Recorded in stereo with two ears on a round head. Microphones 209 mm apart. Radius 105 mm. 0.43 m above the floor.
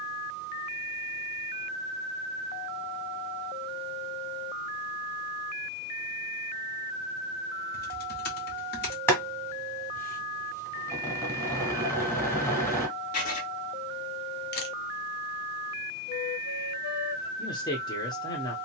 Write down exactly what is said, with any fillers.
You mistake, dearest. I am not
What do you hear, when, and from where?
7.7 s typing on a keyboard: 45° left (ahead or behind), 1.1 m
9.1 s boiling: 10° left (ahead or behind), 1.2 m
13.1 s writing: 75° left (ahead or behind), 1.6 m
14.5 s a camera shutter: 45° left (ahead or behind), 0.7 m
16.1 s a flute: 65° left (ahead or behind), 1.1 m
17.4 s a man speaking: 20° left (ahead or behind), 0.8 m